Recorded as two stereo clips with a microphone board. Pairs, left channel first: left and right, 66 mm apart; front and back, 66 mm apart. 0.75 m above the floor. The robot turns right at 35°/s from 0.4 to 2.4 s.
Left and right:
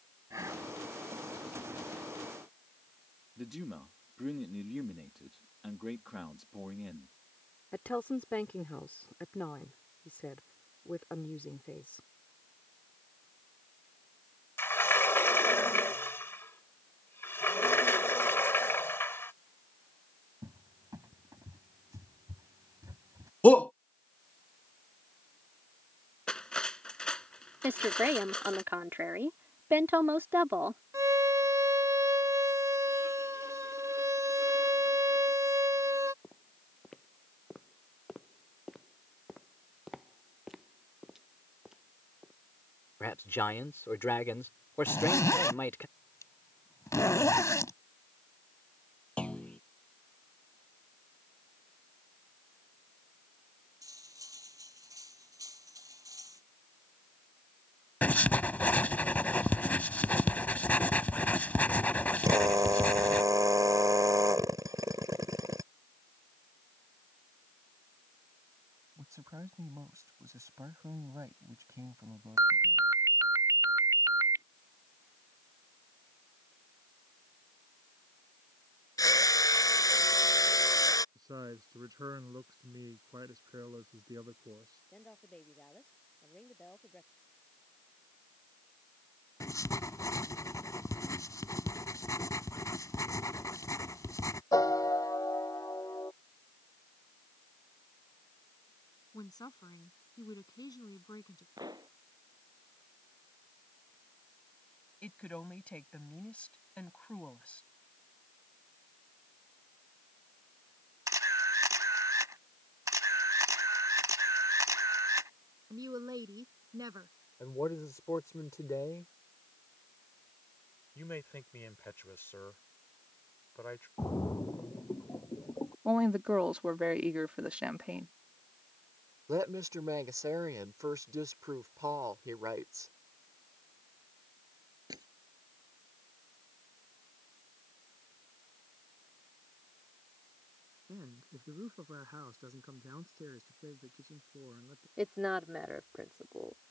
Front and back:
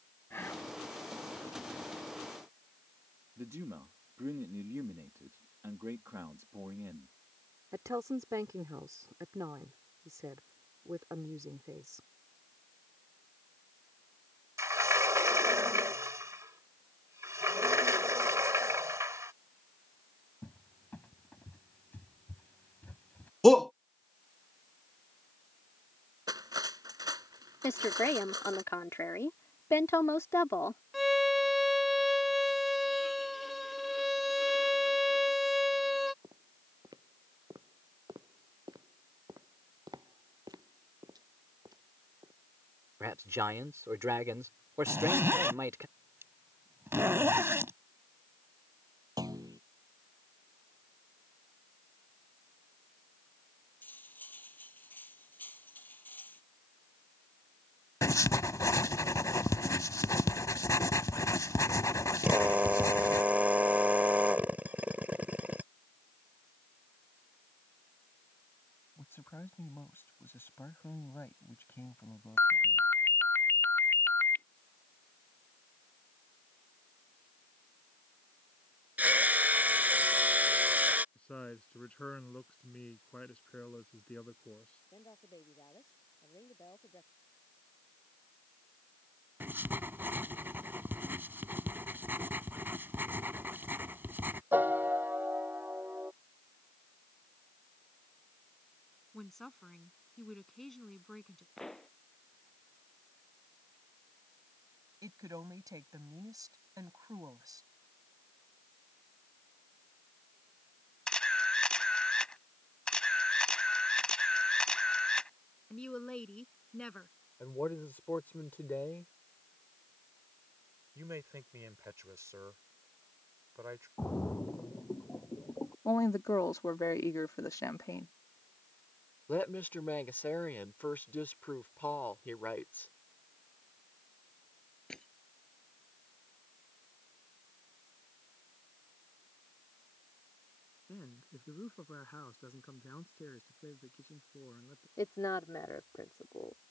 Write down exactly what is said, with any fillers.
The Duma, brilliantly illuminated, and great crowds pouring in. At Tellson's banking house at nine, he said, with amusing face. Oh! Mister Graham, on the contrary, bent almost double. Perhaps giants or dragons or strange men might come. What surprised me most was a sparkling light which came from above the bed. Besides, the return looks to me quite as perilous as the other course. Send off the babies, Alice, and ring the bell for breakfast. When suffering, he would occasionally break into... It could only take the meanest and cruelest. And you a lady? Never. And what is a sportsman today? You may think me impetuous, sir, but I... Tr- Only the girls were very eager for the champagne. Let Mister Mangasarian first disprove Paul, he writes. And if the roof of our house doesn't come downstairs to play with the kitchen floor and let the... It's not a matter of principle.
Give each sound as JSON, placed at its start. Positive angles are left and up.
{"t": 0.3, "sound": "whispering", "azimuth_deg": -55}
{"t": 3.4, "sound": "a man speaking", "azimuth_deg": -175}
{"t": 7.7, "sound": "a woman speaking", "azimuth_deg": 155}
{"t": 14.6, "sound": "a sliding door", "azimuth_deg": 140}
{"t": 20.4, "sound": "a cupboard door", "azimuth_deg": -60}
{"t": 23.4, "sound": "a shout", "azimuth_deg": 80}
{"t": 26.3, "sound": "cutlery clinking", "azimuth_deg": 165}
{"t": 27.6, "sound": "a woman speaking", "azimuth_deg": -40}
{"t": 30.9, "sound": "a violin", "azimuth_deg": -90}
{"t": 36.2, "sound": "footsteps", "azimuth_deg": 160}
{"t": 43.0, "sound": "a man speaking", "azimuth_deg": 140}
{"t": 44.9, "sound": "a zipper", "azimuth_deg": 130}
{"t": 49.2, "sound": "a clunk", "azimuth_deg": 160}
{"t": 53.8, "sound": "cutlery clinking", "azimuth_deg": -60}
{"t": 58.0, "sound": "writing", "azimuth_deg": 25}
{"t": 62.2, "sound": "a drill", "azimuth_deg": -115}
{"t": 69.0, "sound": "a man speaking", "azimuth_deg": -55}
{"t": 72.4, "sound": "a ringtone", "azimuth_deg": -55}
{"t": 79.0, "sound": "hammering", "azimuth_deg": 115}
{"t": 81.2, "sound": "a man speaking", "azimuth_deg": -75}
{"t": 84.9, "sound": "a woman speaking", "azimuth_deg": 15}
{"t": 89.4, "sound": "writing", "azimuth_deg": 125}
{"t": 94.5, "sound": "a piano", "azimuth_deg": 120}
{"t": 99.1, "sound": "a woman speaking", "azimuth_deg": 85}
{"t": 101.6, "sound": "a pop", "azimuth_deg": -85}
{"t": 105.0, "sound": "a woman speaking", "azimuth_deg": 160}
{"t": 111.1, "sound": "a camera shutter", "azimuth_deg": -75}
{"t": 115.7, "sound": "a woman speaking", "azimuth_deg": -75}
{"t": 117.4, "sound": "a man speaking", "azimuth_deg": 60}
{"t": 121.0, "sound": "a man speaking", "azimuth_deg": 140}
{"t": 124.0, "sound": "a splash", "azimuth_deg": 55}
{"t": 125.8, "sound": "a woman speaking", "azimuth_deg": -20}
{"t": 129.3, "sound": "a woman speaking", "azimuth_deg": -60}
{"t": 134.9, "sound": "crushing", "azimuth_deg": -80}
{"t": 140.9, "sound": "a man speaking", "azimuth_deg": -55}
{"t": 145.0, "sound": "a woman speaking", "azimuth_deg": -10}